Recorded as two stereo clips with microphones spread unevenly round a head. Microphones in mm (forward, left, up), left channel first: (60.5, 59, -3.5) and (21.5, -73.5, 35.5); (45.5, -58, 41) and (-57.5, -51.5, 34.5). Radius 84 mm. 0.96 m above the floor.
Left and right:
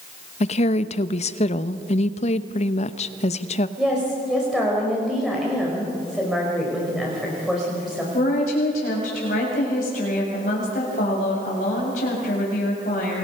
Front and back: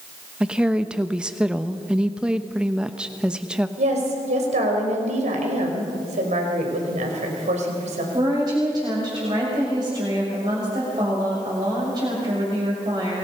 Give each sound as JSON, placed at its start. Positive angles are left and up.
{"t": 0.4, "sound": "a woman speaking", "azimuth_deg": 95, "distance_m": 0.8}
{"t": 3.8, "sound": "a woman speaking", "azimuth_deg": 165, "distance_m": 5.0}
{"t": 8.1, "sound": "a woman speaking", "azimuth_deg": 115, "distance_m": 7.0}